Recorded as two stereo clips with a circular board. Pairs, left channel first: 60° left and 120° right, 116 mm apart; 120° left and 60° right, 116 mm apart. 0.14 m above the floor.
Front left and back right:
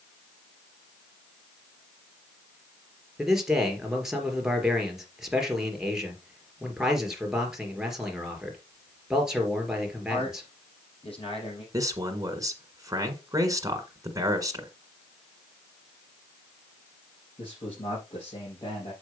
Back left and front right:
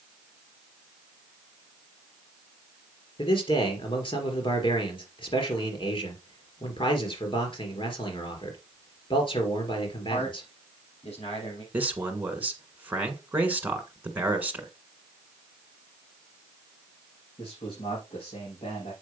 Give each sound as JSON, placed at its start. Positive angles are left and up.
{"t": 3.2, "sound": "a man speaking", "azimuth_deg": 155, "distance_m": 3.0}
{"t": 10.1, "sound": "a man speaking", "azimuth_deg": 95, "distance_m": 5.5}
{"t": 11.7, "sound": "a man speaking", "azimuth_deg": -120, "distance_m": 1.5}
{"t": 17.4, "sound": "a man speaking", "azimuth_deg": 100, "distance_m": 5.0}